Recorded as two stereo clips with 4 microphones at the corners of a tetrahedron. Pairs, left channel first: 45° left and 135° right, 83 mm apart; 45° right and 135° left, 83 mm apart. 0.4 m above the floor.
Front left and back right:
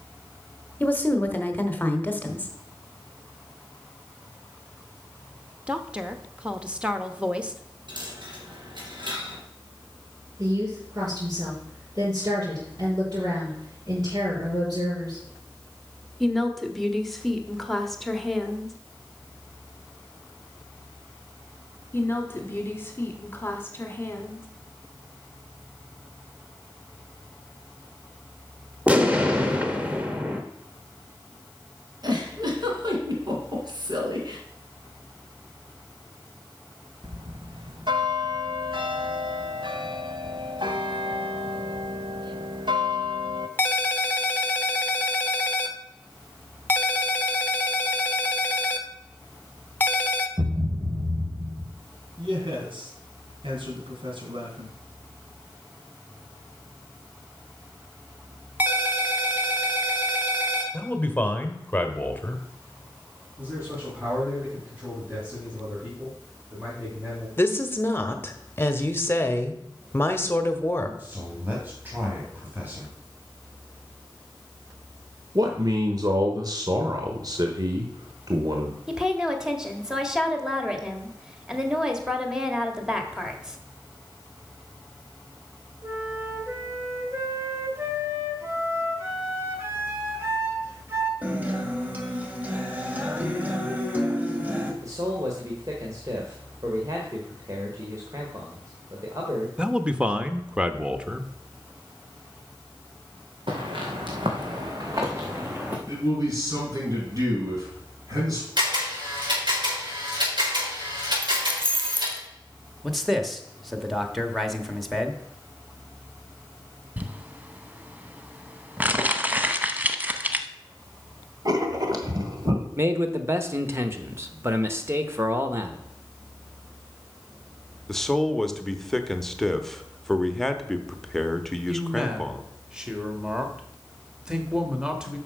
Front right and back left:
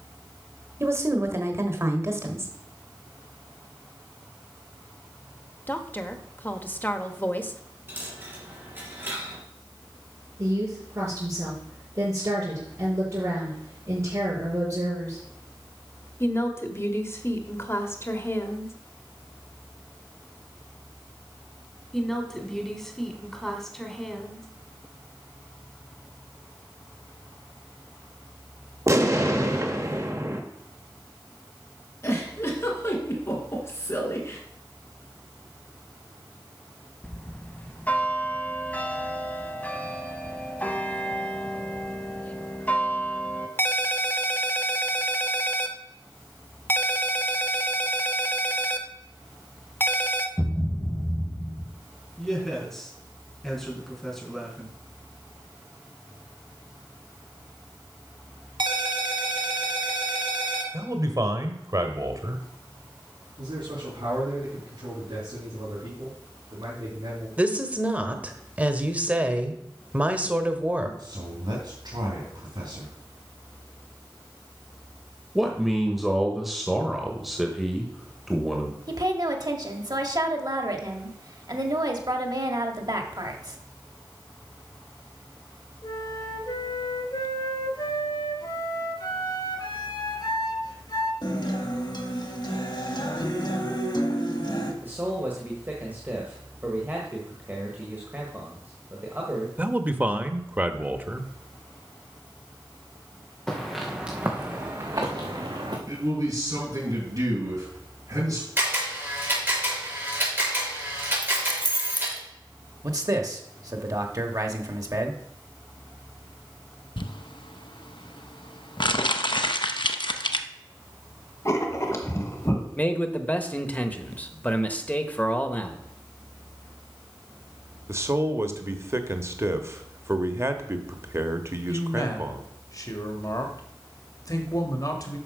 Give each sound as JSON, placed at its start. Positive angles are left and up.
{"t": 0.8, "sound": "a woman speaking", "azimuth_deg": 100, "distance_m": 1.3}
{"t": 5.7, "sound": "a woman speaking", "azimuth_deg": -75, "distance_m": 0.9}
{"t": 7.9, "sound": "a dropped coin", "azimuth_deg": -160, "distance_m": 3.0}
{"t": 10.4, "sound": "a woman speaking", "azimuth_deg": -170, "distance_m": 5.5}
{"t": 16.2, "sound": "a woman speaking", "azimuth_deg": -40, "distance_m": 1.2}
{"t": 21.9, "sound": "a woman speaking", "azimuth_deg": 35, "distance_m": 1.5}
{"t": 28.9, "sound": "an explosion", "azimuth_deg": 160, "distance_m": 1.3}
{"t": 32.0, "sound": "a giggle", "azimuth_deg": -100, "distance_m": 2.5}
{"t": 37.0, "sound": "a bell", "azimuth_deg": -115, "distance_m": 1.0}
{"t": 43.6, "sound": "a ringtone", "azimuth_deg": -5, "distance_m": 0.9}
{"t": 50.4, "sound": "a thud", "azimuth_deg": -100, "distance_m": 1.0}
{"t": 52.2, "sound": "a man speaking", "azimuth_deg": -130, "distance_m": 3.0}
{"t": 58.6, "sound": "a ringtone", "azimuth_deg": 155, "distance_m": 1.6}
{"t": 60.7, "sound": "a man speaking", "azimuth_deg": 105, "distance_m": 1.3}
{"t": 63.4, "sound": "a man speaking", "azimuth_deg": 165, "distance_m": 3.5}
{"t": 67.4, "sound": "a woman speaking", "azimuth_deg": 80, "distance_m": 1.1}
{"t": 71.0, "sound": "a man speaking", "azimuth_deg": 160, "distance_m": 3.0}
{"t": 75.3, "sound": "a man speaking", "azimuth_deg": -135, "distance_m": 1.1}
{"t": 78.9, "sound": "a woman speaking", "azimuth_deg": 145, "distance_m": 1.6}
{"t": 85.8, "sound": "a flute", "azimuth_deg": -75, "distance_m": 2.0}
{"t": 91.2, "sound": "a guitar", "azimuth_deg": -65, "distance_m": 1.5}
{"t": 94.8, "sound": "a man speaking", "azimuth_deg": -165, "distance_m": 1.6}
{"t": 99.6, "sound": "a man speaking", "azimuth_deg": 165, "distance_m": 0.8}
{"t": 103.5, "sound": "footsteps", "azimuth_deg": -130, "distance_m": 2.5}
{"t": 105.9, "sound": "a man speaking", "azimuth_deg": 180, "distance_m": 6.0}
{"t": 108.6, "sound": "a camera shutter", "azimuth_deg": -160, "distance_m": 5.5}
{"t": 111.2, "sound": "keys jangling", "azimuth_deg": -25, "distance_m": 1.6}
{"t": 112.8, "sound": "a man speaking", "azimuth_deg": 135, "distance_m": 1.0}
{"t": 117.0, "sound": "crumpling", "azimuth_deg": -65, "distance_m": 0.7}
{"t": 121.5, "sound": "writing", "azimuth_deg": -95, "distance_m": 1.4}
{"t": 122.8, "sound": "a man speaking", "azimuth_deg": -100, "distance_m": 1.0}
{"t": 127.9, "sound": "a man speaking", "azimuth_deg": 125, "distance_m": 0.9}
{"t": 131.7, "sound": "a man speaking", "azimuth_deg": -60, "distance_m": 1.3}